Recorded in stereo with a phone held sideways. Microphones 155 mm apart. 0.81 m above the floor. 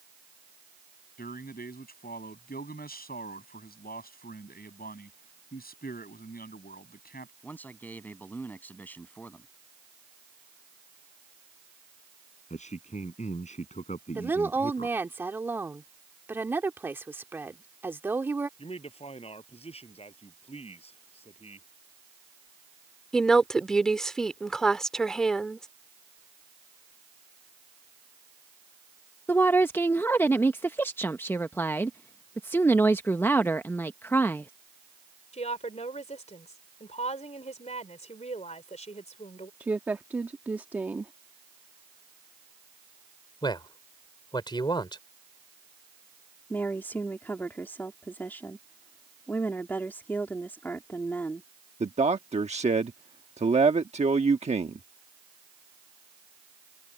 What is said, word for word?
During the days which followed, Gilgamesh sorrowed for his lost friend Ea Bani, whose spirit was in the underworld. The cap- Once I gave a balloon exhibition for them. As she came in, she took up the The little old paper. man sat alone, but another place was spread, as though he were... You may define our positions as you please, said he. He knelt at Beauty's feet and clasped her hands. The water is getting hot and it makes the fish jump, she replied. But soon the noise grew louder and like cries. She offered no resistance, and pausing in his madness, he realized that she had swooned away. She affected disdain. Well, what do you want? Mary soon recovered her self-possession. Women are better skilled in this art than men. The doctor said to lave it till you came.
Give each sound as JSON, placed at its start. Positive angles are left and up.
{"t": 1.2, "sound": "a man speaking", "side_deg": 80}
{"t": 7.4, "sound": "a man speaking", "side_deg": 10}
{"t": 12.5, "sound": "a man speaking", "side_deg": 50}
{"t": 14.2, "sound": "a woman speaking", "side_deg": -15}
{"t": 18.6, "sound": "a man speaking", "side_deg": 40}
{"t": 23.1, "sound": "a woman speaking", "side_deg": 5}
{"t": 29.3, "sound": "a woman speaking", "side_deg": 15}
{"t": 35.3, "sound": "a woman speaking", "side_deg": 45}
{"t": 39.6, "sound": "a woman speaking", "side_deg": -10}
{"t": 43.4, "sound": "a man speaking", "side_deg": 30}
{"t": 46.5, "sound": "a woman speaking", "side_deg": 10}
{"t": 51.8, "sound": "a man speaking", "side_deg": -45}